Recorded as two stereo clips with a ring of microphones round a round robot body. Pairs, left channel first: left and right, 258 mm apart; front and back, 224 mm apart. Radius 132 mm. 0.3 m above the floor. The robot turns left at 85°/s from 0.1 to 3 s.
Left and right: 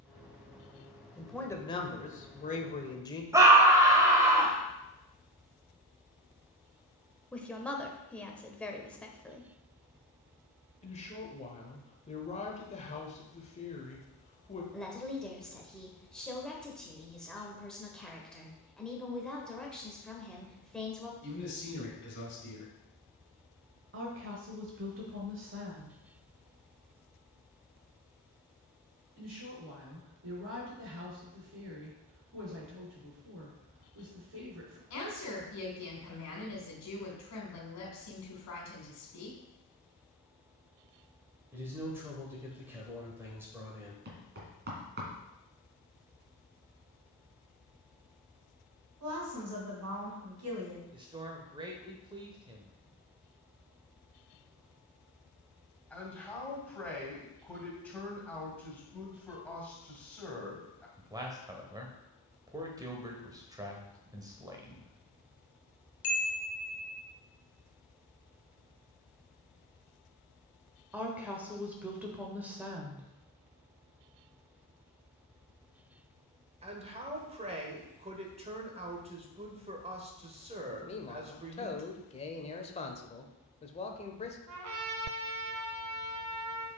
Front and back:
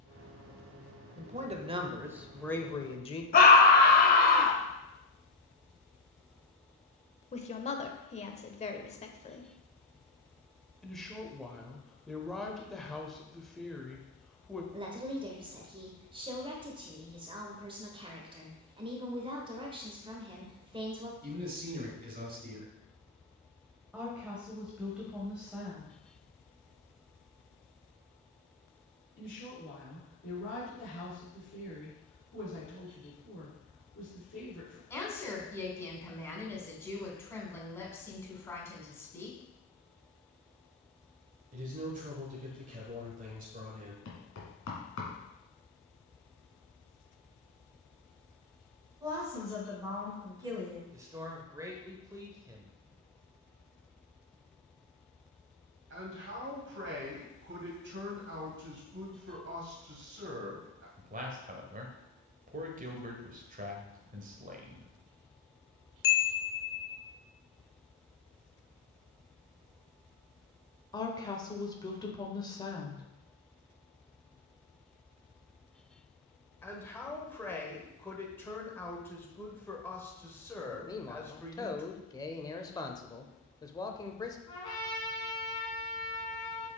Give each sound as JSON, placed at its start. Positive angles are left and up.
{"t": 1.2, "sound": "a man speaking", "azimuth_deg": -170, "distance_m": 1.0}
{"t": 3.3, "sound": "a scream", "azimuth_deg": -20, "distance_m": 1.1}
{"t": 7.3, "sound": "a woman speaking", "azimuth_deg": 10, "distance_m": 0.9}
{"t": 10.8, "sound": "a woman speaking", "azimuth_deg": 90, "distance_m": 1.1}
{"t": 14.7, "sound": "a woman speaking", "azimuth_deg": 175, "distance_m": 1.3}
{"t": 21.2, "sound": "a man speaking", "azimuth_deg": 135, "distance_m": 2.5}
{"t": 23.9, "sound": "a woman speaking", "azimuth_deg": -95, "distance_m": 1.2}
{"t": 29.2, "sound": "a woman speaking", "azimuth_deg": -50, "distance_m": 3.5}
{"t": 34.9, "sound": "a woman speaking", "azimuth_deg": 80, "distance_m": 2.0}
{"t": 41.5, "sound": "a man speaking", "azimuth_deg": -165, "distance_m": 1.1}
{"t": 44.0, "sound": "knocking", "azimuth_deg": -40, "distance_m": 2.0}
{"t": 49.0, "sound": "a woman speaking", "azimuth_deg": -105, "distance_m": 2.5}
{"t": 50.9, "sound": "a man speaking", "azimuth_deg": -130, "distance_m": 0.9}
{"t": 55.9, "sound": "a man speaking", "azimuth_deg": 175, "distance_m": 2.5}
{"t": 61.0, "sound": "a man speaking", "azimuth_deg": -160, "distance_m": 1.3}
{"t": 66.0, "sound": "a chime", "azimuth_deg": 25, "distance_m": 1.3}
{"t": 70.9, "sound": "a woman speaking", "azimuth_deg": -20, "distance_m": 1.2}
{"t": 76.6, "sound": "a man speaking", "azimuth_deg": -70, "distance_m": 1.2}
{"t": 80.8, "sound": "a man speaking", "azimuth_deg": 55, "distance_m": 1.0}
{"t": 84.5, "sound": "a trumpet", "azimuth_deg": -70, "distance_m": 1.7}